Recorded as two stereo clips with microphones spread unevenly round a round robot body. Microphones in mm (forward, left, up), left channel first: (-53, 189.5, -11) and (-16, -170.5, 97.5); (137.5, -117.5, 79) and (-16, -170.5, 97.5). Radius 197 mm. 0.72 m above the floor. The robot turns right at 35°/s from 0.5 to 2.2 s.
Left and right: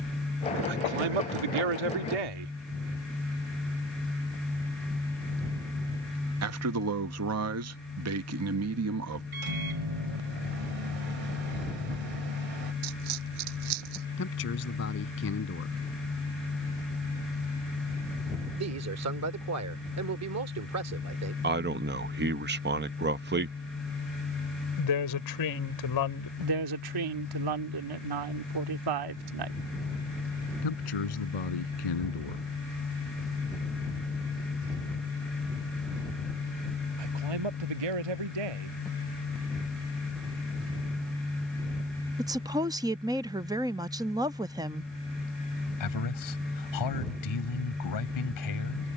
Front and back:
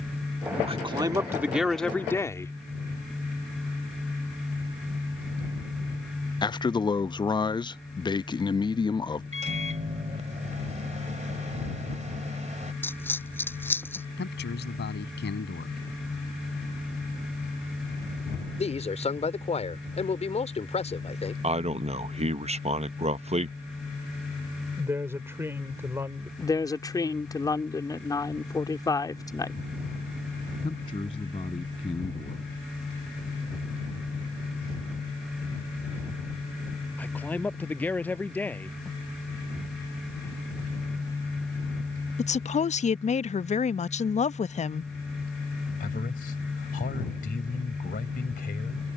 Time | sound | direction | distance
0.7 | a man speaking | 105° right | ?
6.4 | a man speaking | 30° right | ?
9.3 | a microwave | 115° right | ?
12.8 | a dropped coin | 60° right | ?
14.2 | a man speaking | 40° left | ?
18.6 | a man speaking | 30° right | ?
21.4 | a man speaking | 155° right | ?
24.8 | a woman speaking | 120° left | ?
26.4 | a woman speaking | 45° right | ?
30.6 | a man speaking | 90° left | ?
37.0 | a man speaking | 60° right | ?
42.2 | a woman speaking | 10° left | ?
45.8 | a man speaking | 65° left | ?